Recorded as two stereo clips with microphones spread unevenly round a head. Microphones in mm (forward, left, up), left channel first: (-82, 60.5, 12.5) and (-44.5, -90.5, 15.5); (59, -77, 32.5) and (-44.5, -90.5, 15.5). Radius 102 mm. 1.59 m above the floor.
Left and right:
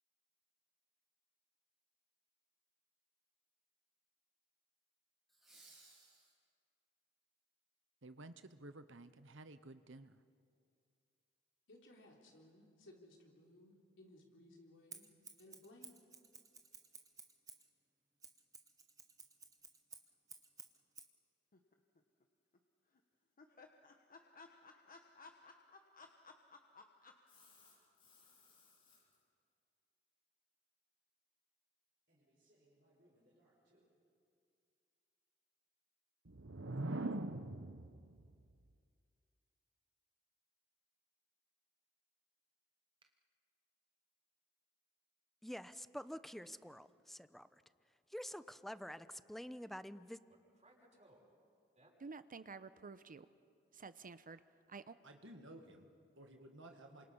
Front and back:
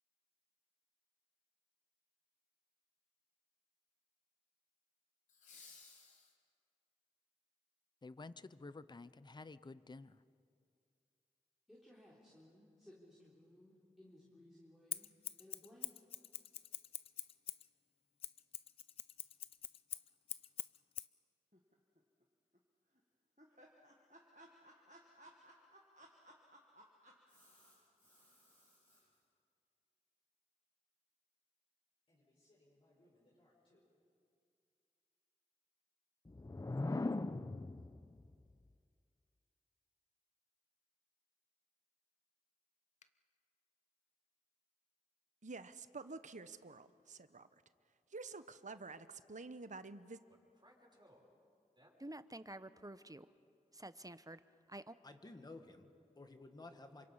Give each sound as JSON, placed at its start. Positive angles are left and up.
{"t": 5.3, "sound": "laughter", "azimuth_deg": 15, "distance_m": 1.5}
{"t": 8.0, "sound": "a woman speaking", "azimuth_deg": -45, "distance_m": 0.7}
{"t": 11.7, "sound": "a woman speaking", "azimuth_deg": 95, "distance_m": 4.0}
{"t": 14.9, "sound": "scissors", "azimuth_deg": -5, "distance_m": 0.5}
{"t": 21.5, "sound": "laughter", "azimuth_deg": 140, "distance_m": 1.3}
{"t": 27.3, "sound": "a splash", "azimuth_deg": 70, "distance_m": 8.0}
{"t": 32.1, "sound": "a man speaking", "azimuth_deg": -30, "distance_m": 6.0}
{"t": 36.2, "sound": "a whoosh", "azimuth_deg": -50, "distance_m": 0.8}
{"t": 43.0, "sound": "a finger snap", "azimuth_deg": -5, "distance_m": 0.9}
{"t": 45.4, "sound": "a woman speaking", "azimuth_deg": -165, "distance_m": 0.8}
{"t": 50.3, "sound": "a man speaking", "azimuth_deg": -120, "distance_m": 6.0}
{"t": 52.0, "sound": "a woman speaking", "azimuth_deg": -110, "distance_m": 0.8}
{"t": 55.0, "sound": "a man speaking", "azimuth_deg": -50, "distance_m": 1.9}